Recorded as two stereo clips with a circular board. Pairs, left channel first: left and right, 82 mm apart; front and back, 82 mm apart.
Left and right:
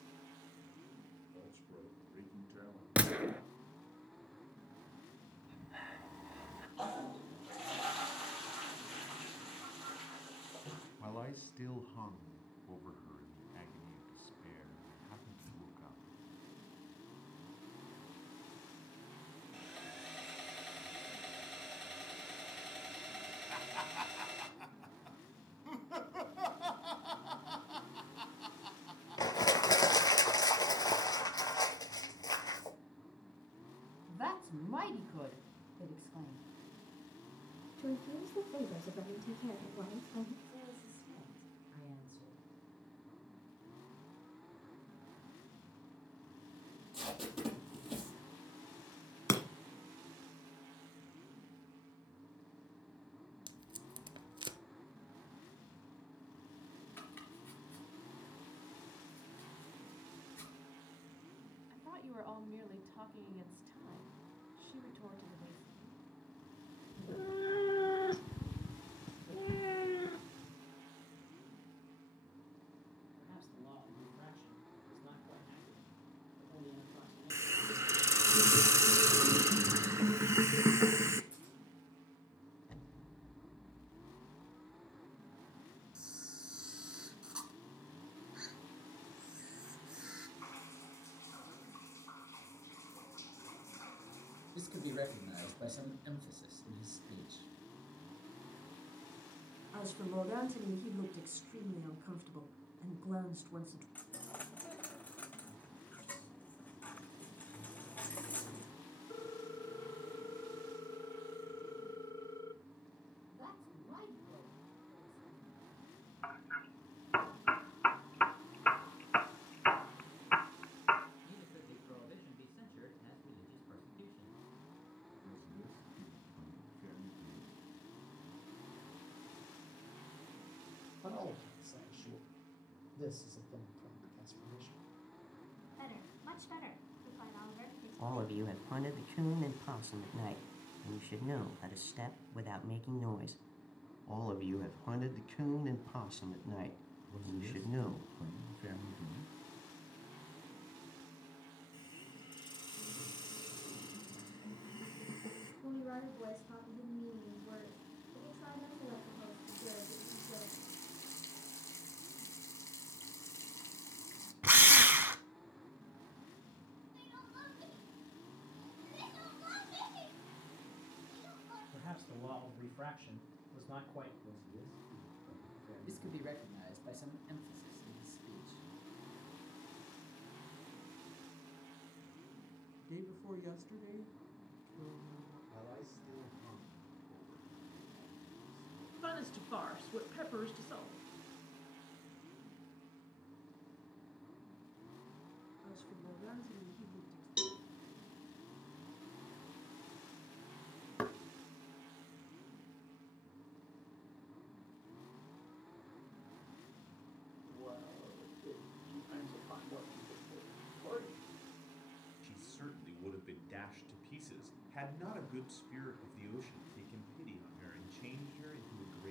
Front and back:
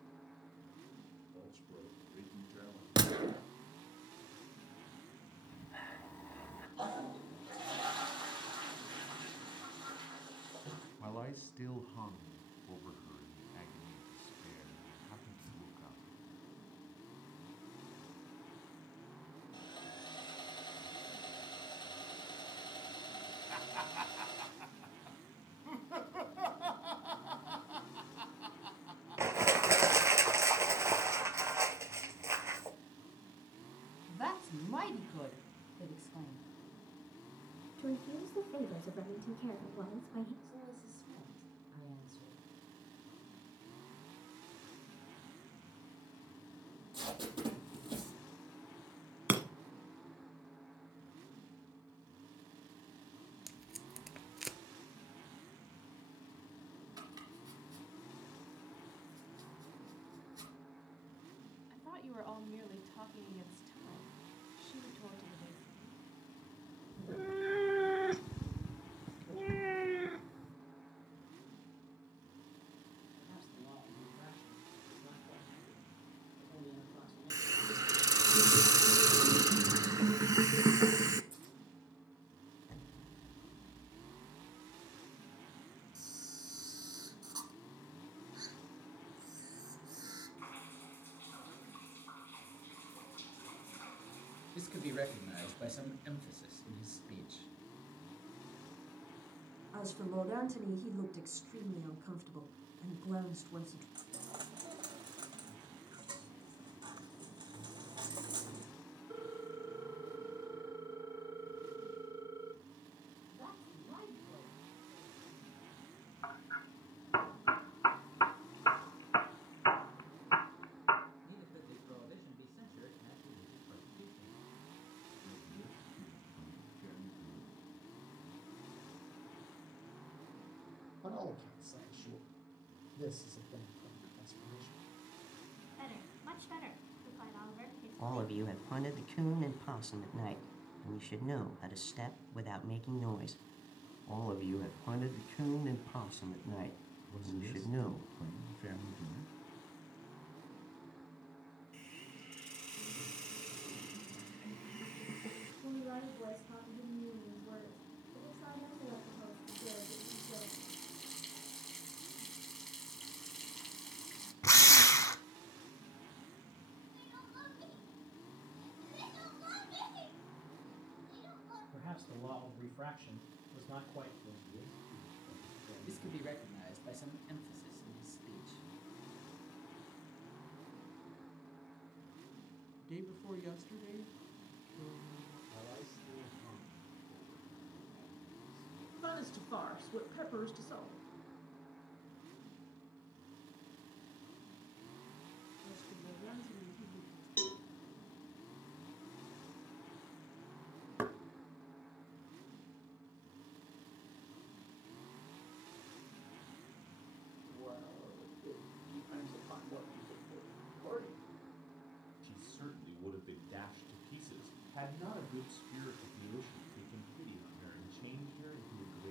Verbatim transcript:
While I still hung over her in the agony of despair, I happened to look up. That's mighty good, it exclaimed. To infuse the flavors of Remington Carrot while it's home. There is suspense, I answered. I thought you were all merely talking against time, she retorted away from me. This could be recognized by some emphasis in his speech. As for Lord Antony, he looked extremely uncomfortable and glanced once or twice. But all facts are sure. This is a thing from consideration. Better, much better, replied Oliver. All of you have hunted the coon and possum at night, and you should know how to step without making noise. All of you have hunted the coon and possum at night, and you should know. Plain family dinner. Only Ronnie's voice copied the meaning of these words, but we try not to let the host be good if he should. Perhaps the law of refraction was not quite what it is. This could be recognized by some emphasis in his speech. Day before yesterday, while I still hung over. Fun is to farce what peppers to salt. She certainly would have been dashed to pieces had not a good spirit of the ocean taken pity on her and changed her into a great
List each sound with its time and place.
1.3 s a man speaking: 145° right, 4.5 m; by 2.9 s 140° right, 2.5 m
3.0 s a gunshot: 165° right, 0.8 m
5.4 s breathing: 25° right, 1.4 m
6.8 s a toilet flushing: straight behind, 3.5 m
11.0 s a man speaking: 45° left, 1.2 m
15.4 s tearing paper: 160° right, 8 m
19.5 s sawing: 5° right, 1.9 m
23.5 s laughter: straight behind, 1.4 m
29.2 s crushing: 125° left, 0.6 m
34.1 s a woman speaking: 80° right, 1.1 m
37.8 s a woman speaking: 60° left, 2.5 m
40.4 s a woman speaking: 155° right, 3 m
46.9 s tape being pulled: 175° right, 5 m
49.3 s breaking glass: 125° left, 1.2 m
53.5 s tape being pulled: 90° right, 0.5 m
57.0 s chopping: 150° left, 3.5 m
61.7 s a woman speaking: 100° right, 1.0 m
66.9 s a cat meowing: 95° left, 0.7 m
73.2 s a man speaking: 160° right, 7.5 m
77.3 s a hiss: 140° right, 0.5 m
81.3 s scissors: 165° right, 5 m
82.7 s an explosion: 25° left, 0.7 m
86.0 s a camera shutter: 165° right, 1.5 m
90.4 s dripping: 55° left, 1.4 m
94.5 s a man speaking: 105° right, 2.5 m
99.7 s a woman speaking: 140° right, 1.8 m
104.0 s a dropped coin: 160° left, 0.6 m
109.1 s a ringtone: 130° left, 0.9 m
113.3 s a woman speaking: 135° right, 6 m
116.2 s hammering: 20° left, 0.7 m
121.2 s a man speaking: 150° left, 1.7 m
125.2 s a man speaking: 45° right, 1.4 m
131.0 s a man speaking: 160° right, 6 m
135.8 s a woman speaking: 125° left, 1.9 m
138.0 s a man speaking: 70° right, 1.0 m
144.1 s a man speaking: 30° left, 1.1 m
147.1 s a man speaking: 110° right, 1.0 m
151.7 s a hiss: 80° left, 2.5 m
155.6 s a woman speaking: 160° left, 3 m
159.5 s a running tap: 85° left, 0.9 m
164.4 s a drill: 35° right, 0.5 m
166.9 s crying: 165° right, 6.5 m
171.7 s a man speaking: 170° right, 7.5 m
174.2 s a man speaking: 150° right, 7.5 m
175.9 s a man speaking: 80° right, 1.3 m
182.8 s a woman speaking: 100° right, 1.2 m
185.5 s a man speaking: 135° right, 5 m
189.0 s a woman speaking: 15° left, 1.9 m
195.6 s a woman speaking: 15° left, 2 m
197.4 s a cowbell: 25° right, 1.2 m
201.0 s knocking: 145° left, 1.1 m
207.4 s a man speaking: 170° right, 6.5 m
212.2 s a man speaking: straight behind, 3 m